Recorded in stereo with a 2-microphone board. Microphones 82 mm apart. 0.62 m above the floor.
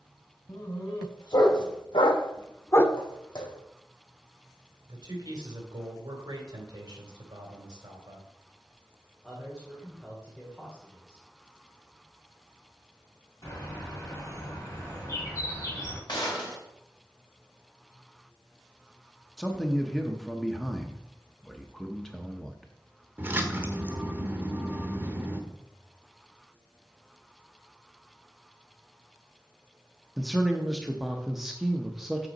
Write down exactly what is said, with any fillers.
The two pieces of gold were great temptations to Bob and Mustafa. Others were compelled to give hostages. Something had hit him from behind, but he couldn't tell what. Concerning Mister Boffin's scheme of such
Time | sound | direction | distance
0.5 | a dog barking | 55° left (ahead or behind) | 2.0 m
3.0 | footsteps | 65° left (ahead or behind) | 1.7 m
4.9 | a man speaking | 60° right (ahead or behind) | 2 m
9.2 | a man speaking | 5° left (ahead or behind) | 2.0 m
13.4 | a bird | 40° left (ahead or behind) | 3 m
16.1 | a gunshot | 60° left (ahead or behind) | 3 m
19.4 | a man speaking | 5° left (ahead or behind) | 0.7 m
23.2 | a splash | 25° right (ahead or behind) | 0.9 m
30.2 | a man speaking | 5° right (ahead or behind) | 0.7 m